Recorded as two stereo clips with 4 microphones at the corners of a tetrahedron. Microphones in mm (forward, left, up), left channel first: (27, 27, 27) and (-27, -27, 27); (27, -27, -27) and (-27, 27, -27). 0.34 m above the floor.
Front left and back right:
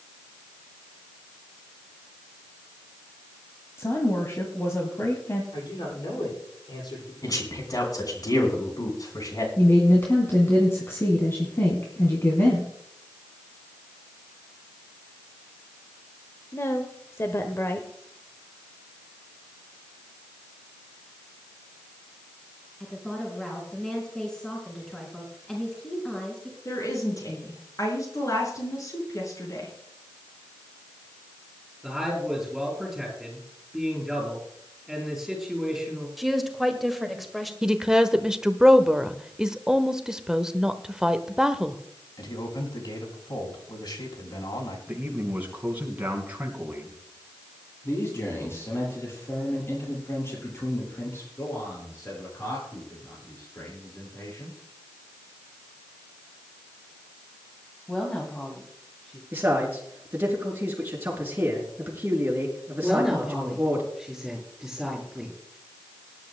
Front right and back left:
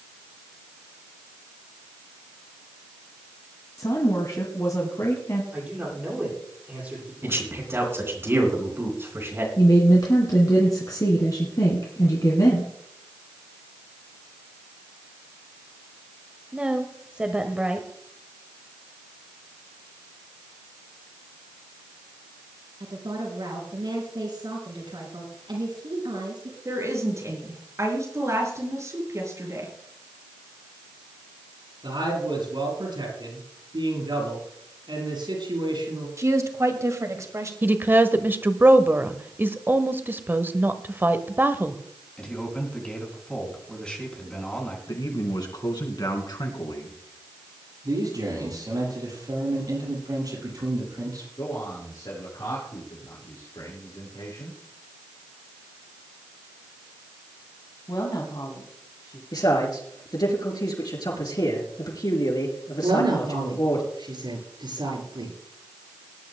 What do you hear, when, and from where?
3.8 s a woman speaking: 5° right, 2 m
5.5 s a man speaking: 60° left, 9.5 m
7.2 s a man speaking: 80° left, 3.5 m
9.6 s a woman speaking: 10° right, 3 m
16.5 s a woman speaking: 70° left, 1.0 m
22.8 s a woman speaking: 125° left, 4.5 m
26.6 s a woman speaking: 85° left, 5 m
31.8 s a man speaking: 140° left, 7 m
36.2 s a woman speaking: 140° left, 1.7 m
37.6 s a woman speaking: 155° left, 0.9 m
42.2 s a man speaking: 30° left, 3.5 m
44.9 s a man speaking: 70° right, 3.5 m
47.8 s a man speaking: 100° left, 7.5 m
51.4 s a man speaking: 15° right, 6.5 m
57.9 s a woman speaking: 30° right, 2.5 m
59.3 s a man speaking: 70° right, 4.5 m
62.8 s a woman speaking: 140° left, 7 m